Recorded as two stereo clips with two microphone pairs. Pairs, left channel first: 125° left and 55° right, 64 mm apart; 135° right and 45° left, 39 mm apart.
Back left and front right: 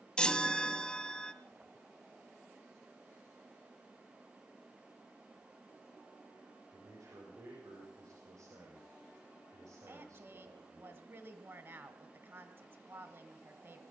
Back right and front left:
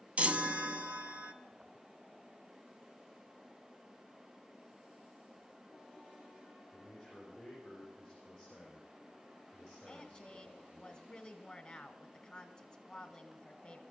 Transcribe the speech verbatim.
Aunt Jane was really worn out with the constant squabbling with her favorite.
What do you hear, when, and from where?
0.2 s a chime: 60° left, 0.8 m
6.7 s a man speaking: 45° right, 6.5 m
9.9 s a woman speaking: 75° right, 1.6 m